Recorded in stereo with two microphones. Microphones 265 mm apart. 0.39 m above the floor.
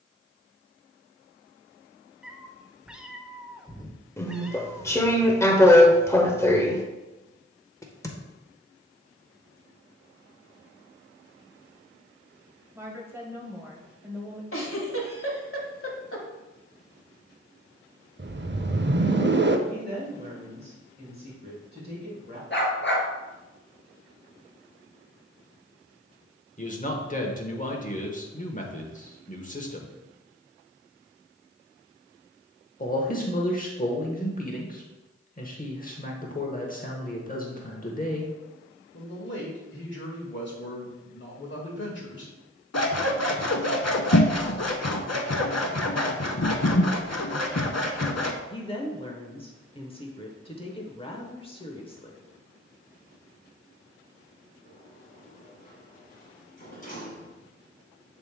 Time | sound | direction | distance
2.2 | a cat meowing | 5° right (ahead or behind) | 0.6 m
4.2 | chewing | 10° left (ahead or behind) | 0.7 m
7.8 | a crack | 10° left (ahead or behind) | 0.8 m
12.7 | a woman speaking | 10° right (ahead or behind) | 1.5 m
14.5 | a giggle | 55° left (ahead or behind) | 1.1 m
18.2 | a whoosh | 45° right (ahead or behind) | 0.5 m
19.7 | a woman speaking | 25° right (ahead or behind) | 2.5 m
22.5 | a dog barking | 45° left (ahead or behind) | 1.6 m
26.6 | a man speaking | 30° left (ahead or behind) | 0.9 m
32.8 | a man speaking | 30° left (ahead or behind) | 0.9 m
38.9 | a man speaking | 45° left (ahead or behind) | 1.3 m
42.7 | scissors | 70° left (ahead or behind) | 0.7 m
48.5 | a woman speaking | 20° left (ahead or behind) | 1.0 m
54.6 | a sliding door | 35° left (ahead or behind) | 1.6 m